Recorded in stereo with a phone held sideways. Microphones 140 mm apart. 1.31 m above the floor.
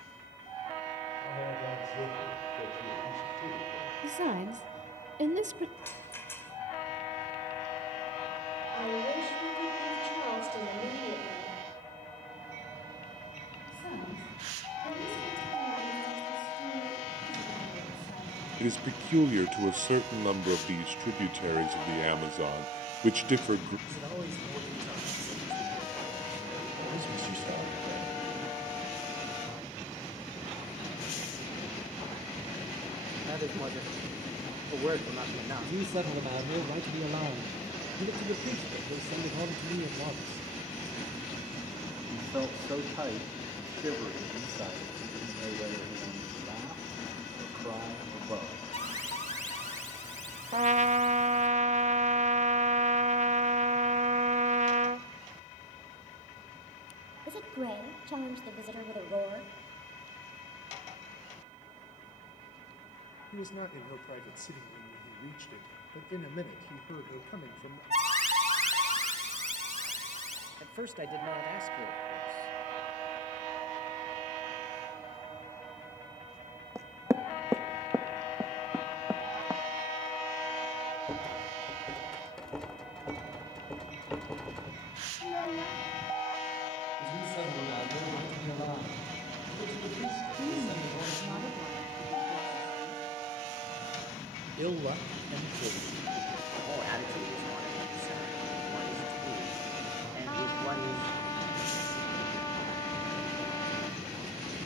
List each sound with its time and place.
1.2 s a man speaking: 70° left (ahead or behind), 4 m
4.0 s a woman speaking: 65° right (ahead or behind), 0.8 m
5.8 s a rattle: 15° left (ahead or behind), 3 m
8.7 s a woman speaking: 45° left (ahead or behind), 4.5 m
13.7 s a woman speaking: 90° left, 9.5 m
18.6 s a man speaking: 70° right (ahead or behind), 0.5 m
23.9 s a man speaking: 20° right (ahead or behind), 6 m
26.8 s a man speaking: 85° right, 6.5 m
33.3 s a woman speaking: 30° right (ahead or behind), 1.3 m
35.6 s a man speaking: 55° right (ahead or behind), 1.0 m
42.1 s a man speaking: 25° right (ahead or behind), 2 m
48.7 s an alarm: 60° left (ahead or behind), 4 m
50.5 s a trumpet: 60° right (ahead or behind), 0.5 m
57.3 s a woman speaking: 40° right (ahead or behind), 2 m
63.3 s a man speaking: 75° left (ahead or behind), 1.6 m
67.9 s an alarm: 60° right (ahead or behind), 9.5 m
70.6 s a man speaking: 85° right, 1.2 m
76.8 s knocking: 20° right (ahead or behind), 0.9 m
81.1 s a rattle: 5° left (ahead or behind), 2 m
85.2 s a child speaking: 20° left (ahead or behind), 1.7 m
87.0 s a man speaking: 40° left (ahead or behind), 9.5 m
90.4 s a woman speaking: 10° right (ahead or behind), 3 m
94.6 s a man speaking: 80° right, 1.0 m
96.6 s a man speaking: 20° right (ahead or behind), 3.5 m
100.3 s a trumpet: 30° left (ahead or behind), 2 m